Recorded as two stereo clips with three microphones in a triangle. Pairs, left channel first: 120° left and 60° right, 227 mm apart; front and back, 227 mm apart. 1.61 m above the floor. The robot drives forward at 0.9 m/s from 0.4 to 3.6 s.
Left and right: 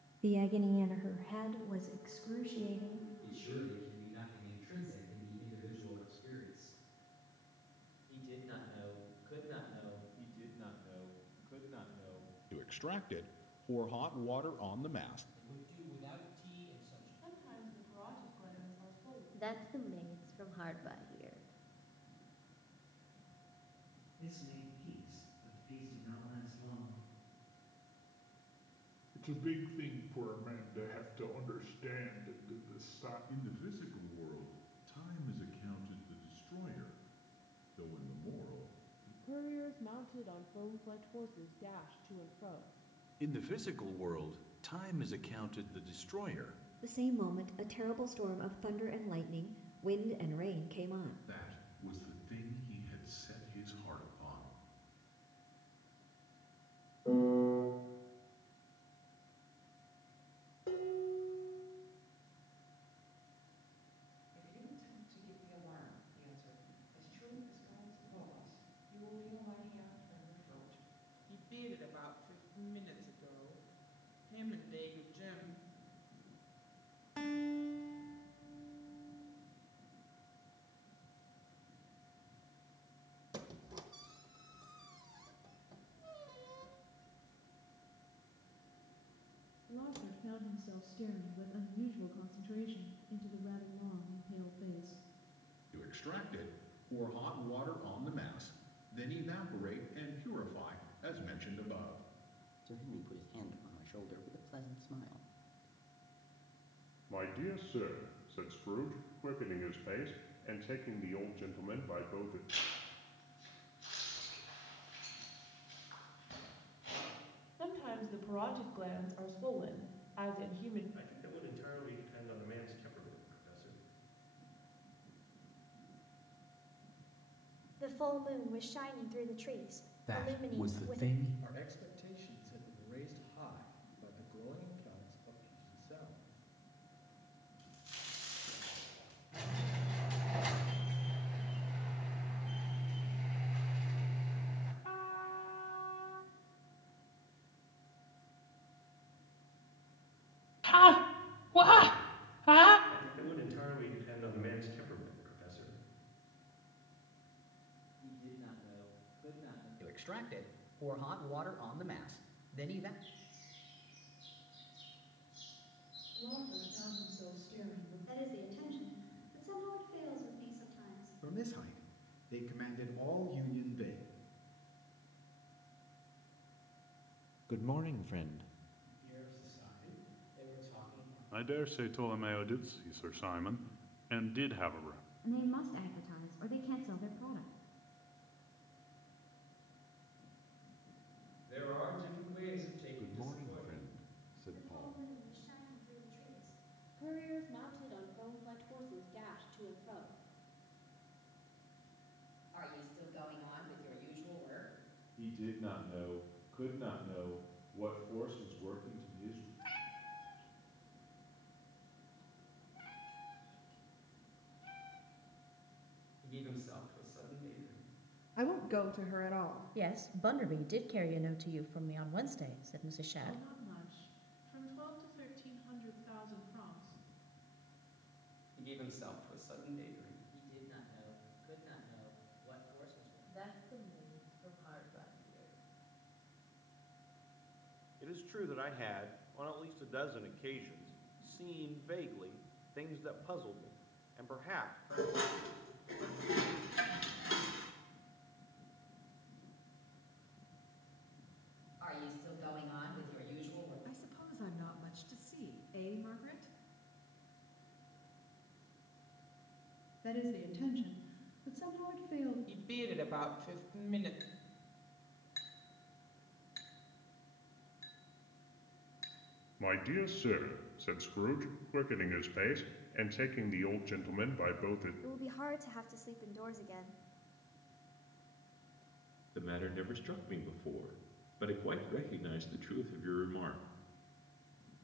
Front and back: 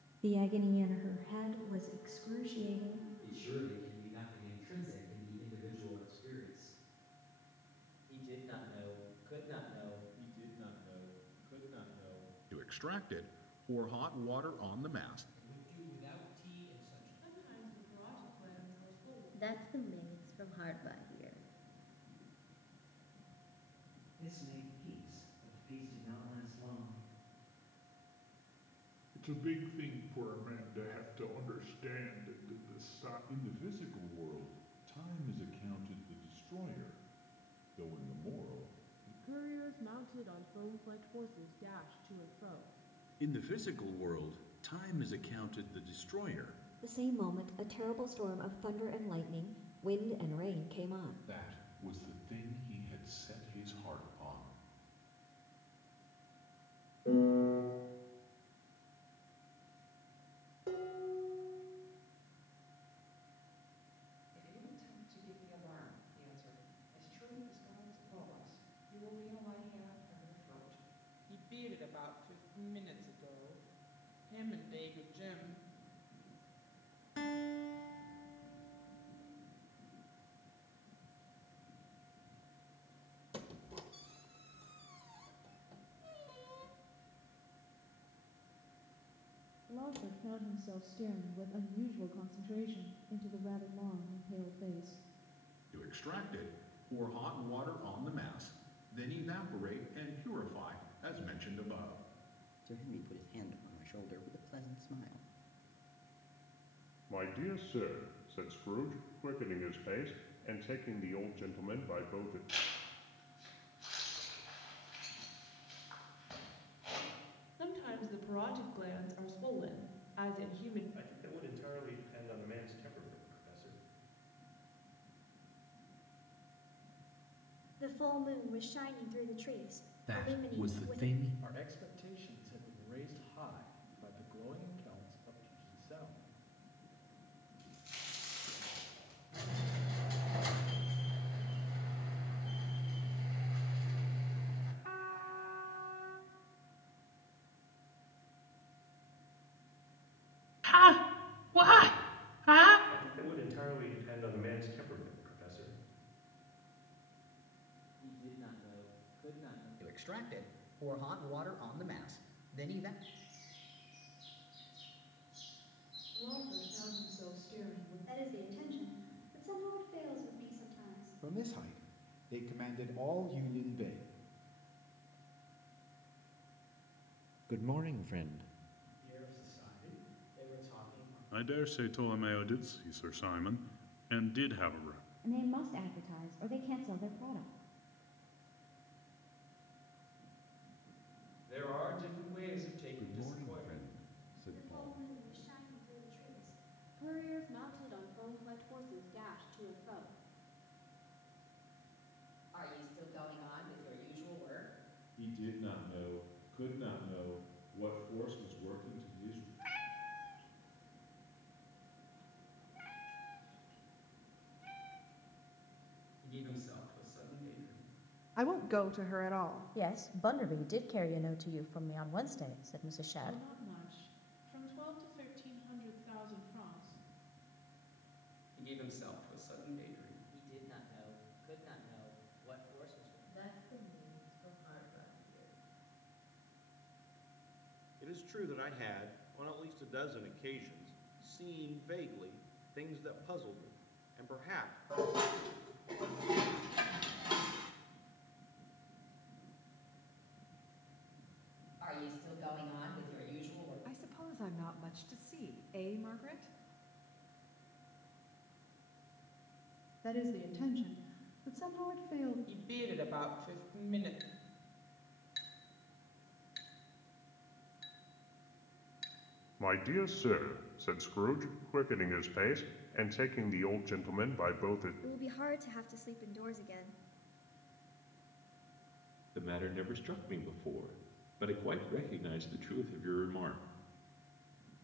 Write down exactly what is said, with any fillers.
The agony in her head was excruciating. He did not know, could not know. He did not know, could not know. To extract it, pour hot water on the mask. It would do without tea and sunshine. That's the mix from Hardba here. This made peace, but the peace did not last long. It's a big thing for a man to have to understand and to decide. In the physical world, time is accounted the destroyer, though in the moral, couriers mounted on foam-flecked horses dash to and fro. In the physical world, time is accounted the destroyer. The same moment, a terrible storm of thunder and lightning, wind and rain came on. That was the thing he had set his heart upon. If you attempt to give the alarm, he answered, as truly as God is above us, you will feel my hand on your throat. He beat it about fifteen minutes ago. Him and David Jim. Lawford found himself staring with unusual concentration into the rather long and pale face. To extract it, pour hot water on the mask, then evaporate and purify, as mentioned above. Sir Henry put his hand upon my shoulder with a pleasant smile. My dear sir, said Scrooge, quickening his pace, and taking the old gentleman by both the... Sometimes the parotid glands are swollen, as in human... I think that would entirely depend on the man's temperament, Professor. The full moon was shining through the trees. That was the thing. Our expectations had been raised high by the glowing accounts of Puget Sound. I think that would entirely depend on the man's temperament, Professor. He did not know, could not know. To extract it, pour hot water on the mask, then evaporate. Lawford found himself staring with... That is the intention, but somehow it fails with me sometimes. From this height, they commanded all Union Bay. Good morning, friend. The air subsided. They were talking... I dare say Ptolemy did see Sir Simon, and did have a rep. And they must advertise, or they can't sell their product. There are different ways of taking Good morning, friend, said the Paul. The full moon was shining through the trees. Couriers mounted on foam-flecked horses dashed to and fro. Are you still going on with your usual work? He did not know, could not know, what force was working to his... He gave himself to a sudden matron. I won't go to her at all. Yes, Bunderby did carry a note to you from me on Wednesday, said Missus Shadd. Oh, not much. From twelve to thirteen hundred thousand francs. He gave himself to a sudden daydream. He did not know, could not know, what force was working. That's the news from Hardba here. It is true that I had, on at least a dozen occasions, seen vaguely things that puzzled me, and perhaps... Are you still going on with your usual work? I suppose I'm not much to see, eh, Margaret? That is the intention, but somehow it failed. He beat it about fifteen minutes. My dear sir, said Scrooge, quickening his pace, and taking the old gentleman by both his... It will be hard to have to sleep indoors again. The matter never struck me before, but I quite recognize the truth of your remark.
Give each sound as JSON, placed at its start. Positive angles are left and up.
{"t": 0.2, "sound": "a woman speaking", "azimuth_deg": -120, "distance_m": 0.6}
{"t": 3.2, "sound": "a man speaking", "azimuth_deg": 100, "distance_m": 6.0}
{"t": 8.1, "sound": "a man speaking", "azimuth_deg": 140, "distance_m": 5.0}
{"t": 10.2, "sound": "a man speaking", "azimuth_deg": -155, "distance_m": 3.5}
{"t": 12.5, "sound": "a man speaking", "azimuth_deg": 180, "distance_m": 0.6}
{"t": 15.3, "sound": "a man speaking", "azimuth_deg": 50, "distance_m": 7.0}
{"t": 17.2, "sound": "a woman speaking", "azimuth_deg": 40, "distance_m": 6.5}
{"t": 19.3, "sound": "a woman speaking", "azimuth_deg": 35, "distance_m": 0.9}
{"t": 24.2, "sound": "a man speaking", "azimuth_deg": 115, "distance_m": 8.5}
{"t": 29.1, "sound": "a man speaking", "azimuth_deg": -160, "distance_m": 1.7}
{"t": 33.3, "sound": "a man speaking", "azimuth_deg": 120, "distance_m": 1.2}
{"t": 39.2, "sound": "a woman speaking", "azimuth_deg": 180, "distance_m": 0.7}
{"t": 43.2, "sound": "a man speaking", "azimuth_deg": 30, "distance_m": 1.0}
{"t": 46.8, "sound": "a woman speaking", "azimuth_deg": -115, "distance_m": 0.7}
{"t": 51.3, "sound": "a man speaking", "azimuth_deg": 115, "distance_m": 2.5}
{"t": 57.0, "sound": "a piano", "azimuth_deg": 50, "distance_m": 6.0}
{"t": 60.7, "sound": "dishes clattering", "azimuth_deg": 150, "distance_m": 3.5}
{"t": 64.3, "sound": "a woman speaking", "azimuth_deg": 90, "distance_m": 8.5}
{"t": 71.3, "sound": "a woman speaking", "azimuth_deg": 140, "distance_m": 2.5}
{"t": 77.2, "sound": "a guitar", "azimuth_deg": 35, "distance_m": 1.1}
{"t": 83.3, "sound": "a squeak", "azimuth_deg": -125, "distance_m": 1.0}
{"t": 89.7, "sound": "a woman speaking", "azimuth_deg": 105, "distance_m": 1.2}
{"t": 95.7, "sound": "a man speaking", "azimuth_deg": 160, "distance_m": 2.5}
{"t": 102.7, "sound": "a man speaking", "azimuth_deg": 55, "distance_m": 1.3}
{"t": 107.1, "sound": "a man speaking", "azimuth_deg": 60, "distance_m": 1.0}
{"t": 112.5, "sound": "a zipper", "azimuth_deg": 90, "distance_m": 8.5}
{"t": 117.6, "sound": "a woman speaking", "azimuth_deg": 40, "distance_m": 2.5}
{"t": 120.9, "sound": "a man speaking", "azimuth_deg": 135, "distance_m": 5.0}
{"t": 127.8, "sound": "a woman speaking", "azimuth_deg": 30, "distance_m": 1.4}
{"t": 130.1, "sound": "a man speaking", "azimuth_deg": -165, "distance_m": 1.6}
{"t": 131.4, "sound": "a man speaking", "azimuth_deg": 165, "distance_m": 2.5}
{"t": 137.6, "sound": "a crack", "azimuth_deg": 135, "distance_m": 8.0}
{"t": 139.3, "sound": "a squeak", "azimuth_deg": -145, "distance_m": 2.5}
{"t": 144.8, "sound": "a trumpet", "azimuth_deg": 170, "distance_m": 1.9}
{"t": 150.6, "sound": "a scream", "azimuth_deg": -170, "distance_m": 0.9}
{"t": 152.9, "sound": "a man speaking", "azimuth_deg": 150, "distance_m": 5.5}
{"t": 158.0, "sound": "a man speaking", "azimuth_deg": 70, "distance_m": 2.5}
{"t": 159.8, "sound": "a man speaking", "azimuth_deg": -145, "distance_m": 1.7}
{"t": 163.0, "sound": "a bird", "azimuth_deg": 90, "distance_m": 6.5}
{"t": 166.2, "sound": "a woman speaking", "azimuth_deg": 85, "distance_m": 7.5}
{"t": 168.1, "sound": "a woman speaking", "azimuth_deg": 135, "distance_m": 6.5}
{"t": 171.2, "sound": "a man speaking", "azimuth_deg": 110, "distance_m": 1.6}
{"t": 177.5, "sound": "a man speaking", "azimuth_deg": 160, "distance_m": 0.6}
{"t": 178.8, "sound": "a man speaking", "azimuth_deg": 75, "distance_m": 7.5}
{"t": 181.3, "sound": "a man speaking", "azimuth_deg": 20, "distance_m": 0.6}
{"t": 185.2, "sound": "a woman speaking", "azimuth_deg": 120, "distance_m": 1.0}
{"t": 191.5, "sound": "a man speaking", "azimuth_deg": 90, "distance_m": 6.0}
{"t": 193.0, "sound": "a man speaking", "azimuth_deg": 35, "distance_m": 0.8}
{"t": 194.5, "sound": "a woman speaking", "azimuth_deg": 160, "distance_m": 6.0}
{"t": 197.0, "sound": "a woman speaking", "azimuth_deg": -175, "distance_m": 4.0}
{"t": 202.5, "sound": "a woman speaking", "azimuth_deg": 70, "distance_m": 6.5}
{"t": 205.2, "sound": "a man speaking", "azimuth_deg": 25, "distance_m": 3.5}
{"t": 209.6, "sound": "a cat meowing", "azimuth_deg": 105, "distance_m": 1.0}
{"t": 216.2, "sound": "a man speaking", "azimuth_deg": 35, "distance_m": 8.0}
{"t": 218.4, "sound": "a woman speaking", "azimuth_deg": 90, "distance_m": 0.6}
{"t": 219.8, "sound": "a woman speaking", "azimuth_deg": -70, "distance_m": 0.7}
{"t": 223.2, "sound": "a woman speaking", "azimuth_deg": 130, "distance_m": 2.5}
{"t": 228.6, "sound": "a man speaking", "azimuth_deg": 40, "distance_m": 3.0}
{"t": 230.3, "sound": "a man speaking", "azimuth_deg": 90, "distance_m": 4.5}
{"t": 233.3, "sound": "a woman speaking", "azimuth_deg": 30, "distance_m": 7.5}
{"t": 238.0, "sound": "a man speaking", "azimuth_deg": -140, "distance_m": 1.1}
{"t": 244.9, "sound": "dishes clattering", "azimuth_deg": 110, "distance_m": 1.4}
{"t": 251.8, "sound": "a woman speaking", "azimuth_deg": 135, "distance_m": 8.0}
{"t": 253.8, "sound": "a woman speaking", "azimuth_deg": 95, "distance_m": 1.5}
{"t": 260.0, "sound": "a woman speaking", "azimuth_deg": 75, "distance_m": 2.5}
{"t": 262.5, "sound": "a woman speaking", "azimuth_deg": -150, "distance_m": 2.0}
{"t": 264.2, "sound": "a clink", "azimuth_deg": 45, "distance_m": 1.6}
{"t": 269.6, "sound": "a man speaking", "azimuth_deg": 75, "distance_m": 1.0}
{"t": 275.0, "sound": "a woman speaking", "azimuth_deg": 45, "distance_m": 0.8}
{"t": 279.4, "sound": "a man speaking", "azimuth_deg": 145, "distance_m": 1.7}